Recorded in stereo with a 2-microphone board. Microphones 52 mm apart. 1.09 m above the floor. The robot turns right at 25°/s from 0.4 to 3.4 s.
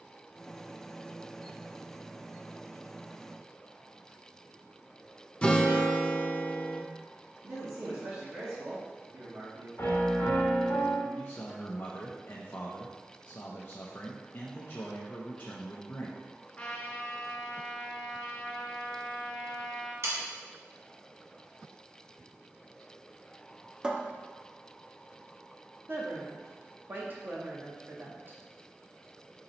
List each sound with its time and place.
5.4 s a guitar: 20° left (ahead or behind), 0.7 m
7.4 s a man speaking: 55° right (ahead or behind), 1.7 m
9.8 s a piano: 50° left (ahead or behind), 1.4 m
11.1 s a man speaking: 45° left (ahead or behind), 0.8 m
16.6 s a trumpet: 20° left (ahead or behind), 1.6 m
20.0 s sawing: 60° right (ahead or behind), 1.8 m
23.8 s a cupboard door: 15° right (ahead or behind), 0.6 m
25.9 s a woman speaking: 40° right (ahead or behind), 1.5 m